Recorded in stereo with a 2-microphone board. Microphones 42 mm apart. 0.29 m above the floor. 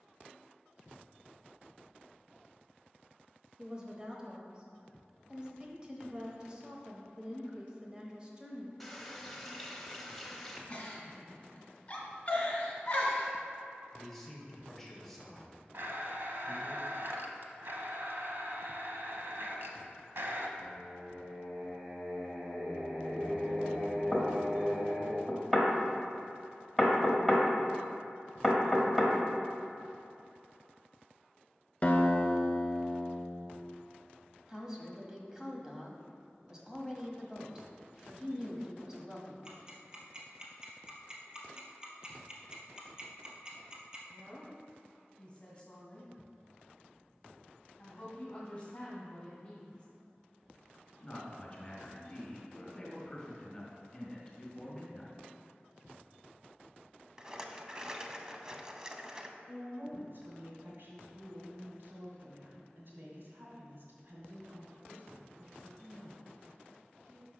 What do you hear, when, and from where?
3.6 s a woman speaking: 20° right (ahead or behind), 0.9 m
8.8 s a running tap: 5° left (ahead or behind), 1.0 m
10.7 s a giggle: 30° left (ahead or behind), 1.5 m
13.9 s a man speaking: 5° left (ahead or behind), 1.5 m
15.7 s a blender: 65° right (ahead or behind), 0.8 m
20.6 s singing: 20° right (ahead or behind), 1.9 m
24.1 s knocking: centre (ahead or behind), 1.3 m
31.8 s a guitar: 35° left (ahead or behind), 0.8 m
34.5 s a woman speaking: 15° right (ahead or behind), 1.3 m
39.5 s ticking: 20° right (ahead or behind), 1.1 m
44.1 s a woman speaking: 25° left (ahead or behind), 1.8 m
51.0 s a man speaking: 15° left (ahead or behind), 1.6 m
57.2 s a rattle: 15° right (ahead or behind), 0.5 m
59.5 s a woman speaking: 60° right (ahead or behind), 2.5 m
65.8 s a woman speaking: 50° right (ahead or behind), 1.9 m